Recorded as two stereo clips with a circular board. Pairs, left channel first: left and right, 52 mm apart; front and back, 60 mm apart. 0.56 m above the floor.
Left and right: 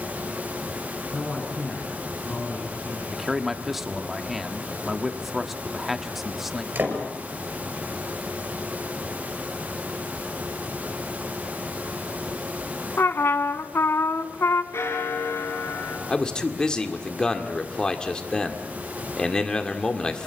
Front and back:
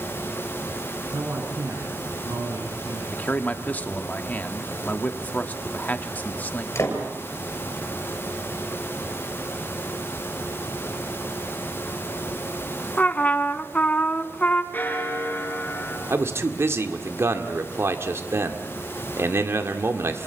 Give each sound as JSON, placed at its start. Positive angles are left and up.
{"t": 1.1, "sound": "a man speaking", "azimuth_deg": 160, "distance_m": 5.0}
{"t": 3.1, "sound": "a man speaking", "azimuth_deg": -10, "distance_m": 1.2}
{"t": 6.8, "sound": "a door slam", "azimuth_deg": -40, "distance_m": 6.0}
{"t": 13.0, "sound": "a trumpet", "azimuth_deg": 60, "distance_m": 0.9}
{"t": 14.7, "sound": "a bell", "azimuth_deg": 60, "distance_m": 2.5}
{"t": 16.1, "sound": "a man speaking", "azimuth_deg": 160, "distance_m": 1.7}